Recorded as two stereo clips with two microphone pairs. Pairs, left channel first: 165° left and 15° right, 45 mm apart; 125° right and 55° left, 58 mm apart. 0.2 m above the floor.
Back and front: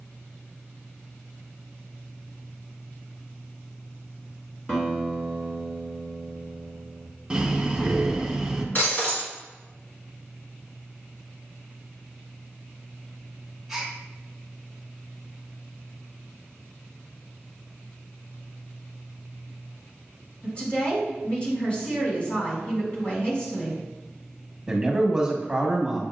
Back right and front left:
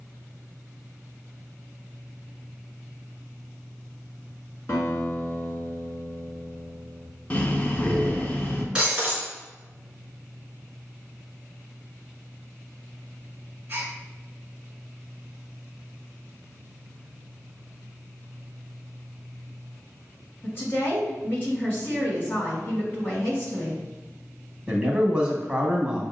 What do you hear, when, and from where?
4.7 s a guitar: 130° right, 1.3 m
7.3 s breathing: 85° right, 0.7 m
8.8 s breaking glass: 130° left, 1.5 m
13.7 s a gasp: 75° left, 1.7 m
20.4 s a woman speaking: 150° right, 1.9 m
24.7 s a man speaking: 20° left, 1.0 m